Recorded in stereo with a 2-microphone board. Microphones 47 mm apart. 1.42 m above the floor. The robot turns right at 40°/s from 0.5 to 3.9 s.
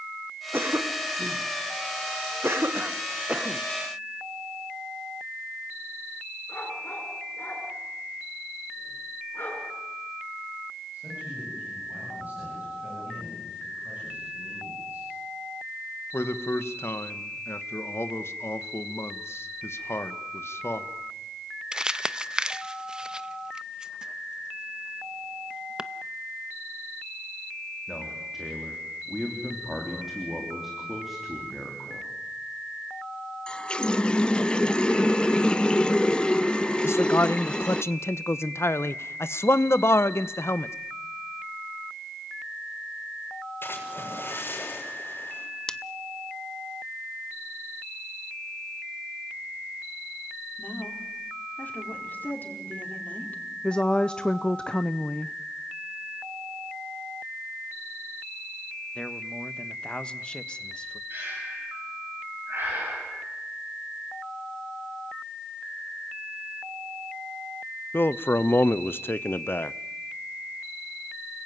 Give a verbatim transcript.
For the first time, after all those awful months, his heart was soft. No, Taylor, we have been party to what was close to a miracle. Disregarding the clutching tentacles entirely, I swung the bar against the helmet. Now, after what you said to me the other night... His eyes twinkled cunningly. There were more than a thousand ships in this fleet. Philip for a moment was taken aback.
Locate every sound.
0.5 s a cough: 45° right (ahead or behind), 0.9 m; by 3.6 s 15° right (ahead or behind), 0.9 m
6.5 s a dog barking: 50° left (ahead or behind), 6.5 m
10.9 s a man speaking: 35° right (ahead or behind), 9.5 m
16.1 s a man speaking: 65° left (ahead or behind), 1.4 m
21.7 s crumpling: 15° right (ahead or behind), 0.7 m
27.9 s a man speaking: 5° right (ahead or behind), 3.5 m
33.5 s a running tap: 20° left (ahead or behind), 0.7 m
36.8 s a man speaking: 65° left (ahead or behind), 0.8 m
43.6 s a splash: 55° left (ahead or behind), 6.5 m
45.7 s scissors: 20° left (ahead or behind), 0.6 m
50.6 s a woman speaking: 40° left (ahead or behind), 4.5 m
53.6 s a woman speaking: 20° left (ahead or behind), 0.5 m
59.0 s a man speaking: 20° left (ahead or behind), 1.2 m
61.1 s breathing: 50° right (ahead or behind), 8.5 m
67.9 s a man speaking: 50° left (ahead or behind), 0.6 m